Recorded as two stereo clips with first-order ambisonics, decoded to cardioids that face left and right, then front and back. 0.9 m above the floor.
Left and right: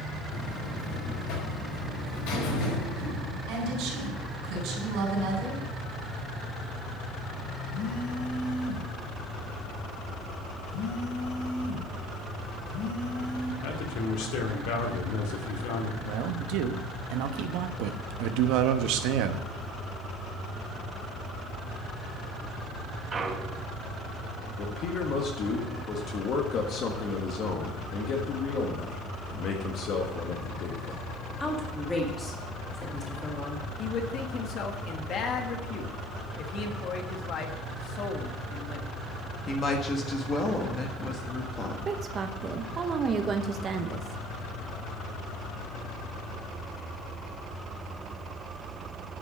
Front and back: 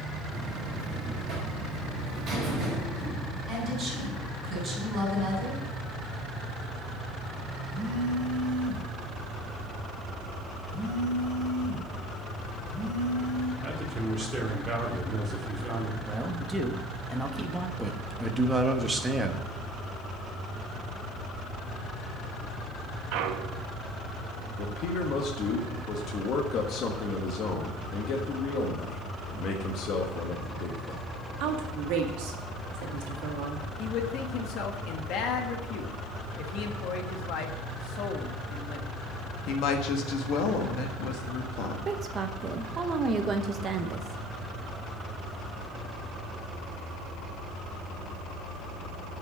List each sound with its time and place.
0.3 s a buzzer: 120° left, 5 m
3.5 s a woman speaking: 115° right, 4 m
7.7 s a phone buzzing: 105° left, 1.8 m
13.6 s a man speaking: 100° left, 2.5 m
16.1 s a man speaking: 95° right, 0.8 m
17.8 s a man speaking: 100° right, 1.0 m
23.1 s a clunk: 160° right, 0.7 m
24.6 s a man speaking: 45° left, 1.5 m
31.4 s a woman speaking: 170° left, 2.0 m
33.8 s a man speaking: 40° left, 1.3 m
39.5 s a woman speaking: 25° left, 1.6 m
41.9 s a woman speaking: 135° right, 0.9 m